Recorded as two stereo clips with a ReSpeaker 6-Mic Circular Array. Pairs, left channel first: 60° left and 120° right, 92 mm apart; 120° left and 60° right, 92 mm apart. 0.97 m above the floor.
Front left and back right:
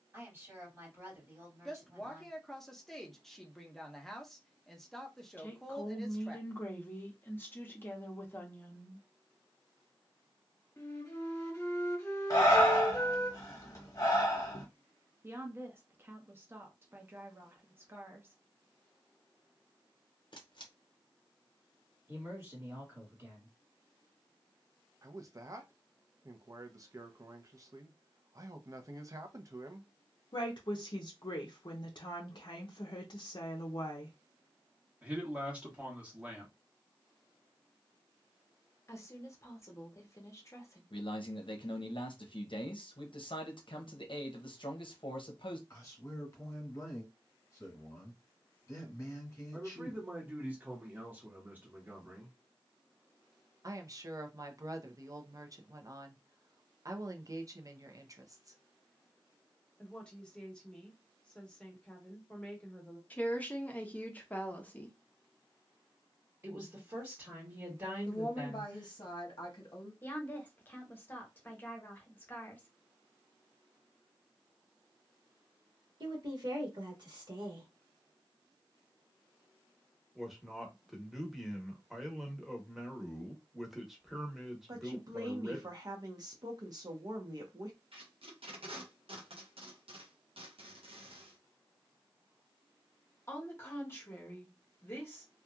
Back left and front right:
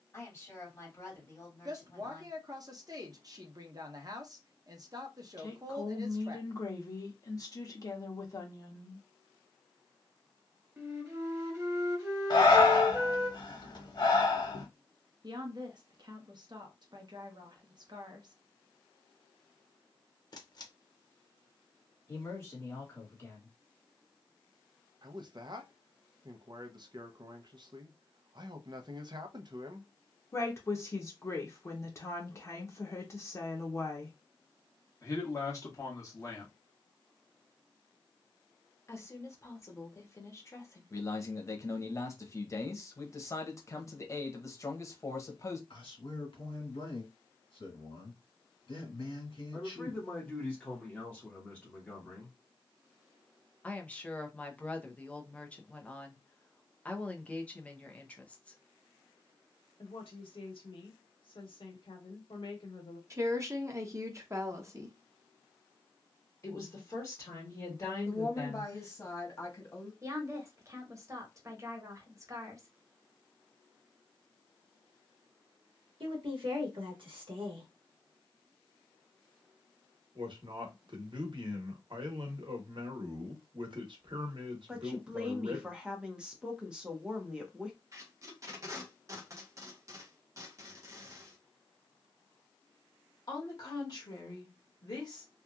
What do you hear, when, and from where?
0.1 s a woman speaking: 175° left, 1.7 m
1.6 s a woman speaking: 25° right, 0.7 m
5.4 s a woman speaking: 115° left, 0.8 m
10.8 s a flute: straight ahead, 0.9 m
12.3 s breathing: 105° left, 1.1 m
15.2 s a woman speaking: 60° right, 0.7 m
20.3 s a camera shutter: 85° left, 0.7 m
22.1 s a man speaking: straight behind, 1.6 m
25.0 s a man speaking: 75° right, 0.5 m
30.3 s a woman speaking: 70° left, 0.5 m
35.0 s a man speaking: 165° left, 1.2 m
38.9 s a woman speaking: 90° left, 0.8 m
40.9 s a man speaking: 65° left, 0.7 m
45.7 s a man speaking: 115° left, 1.5 m
49.5 s a man speaking: 175° right, 1.0 m
53.6 s a woman speaking: 165° right, 0.6 m
59.8 s a woman speaking: 140° left, 1.1 m
63.1 s a woman speaking: 10° right, 0.6 m
66.4 s a woman speaking: straight behind, 1.4 m
68.0 s a woman speaking: 75° left, 0.9 m
70.0 s a woman speaking: 5° right, 1.0 m
76.0 s a woman speaking: 85° right, 1.2 m
80.2 s a man speaking: 30° right, 0.9 m
84.7 s a woman speaking: 140° right, 0.8 m
87.9 s tape being pulled: 115° right, 0.7 m
93.3 s a woman speaking: 110° left, 1.0 m